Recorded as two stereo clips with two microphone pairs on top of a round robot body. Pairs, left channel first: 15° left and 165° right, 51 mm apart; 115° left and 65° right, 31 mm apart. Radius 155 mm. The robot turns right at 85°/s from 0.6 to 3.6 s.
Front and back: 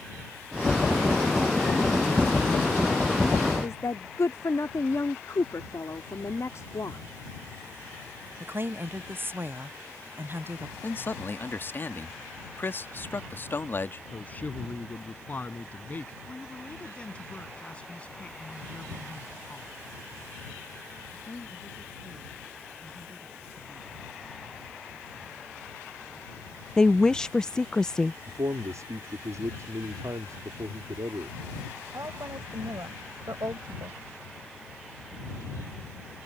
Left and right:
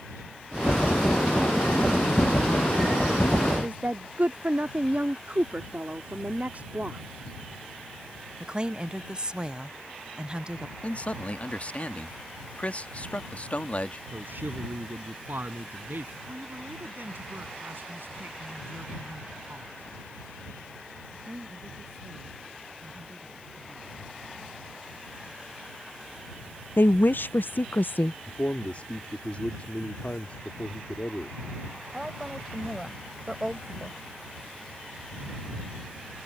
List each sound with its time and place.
3.5 s a woman speaking: 20° right; by 7.0 s 15° right
8.4 s a woman speaking: 120° right
10.8 s a man speaking: 65° left
14.1 s a man speaking: 40° right
16.3 s a woman speaking: 50° right
21.1 s a woman speaking: 25° right
26.8 s a woman speaking: 95° left
28.3 s a man speaking: 170° left
31.9 s a woman speaking: 140° right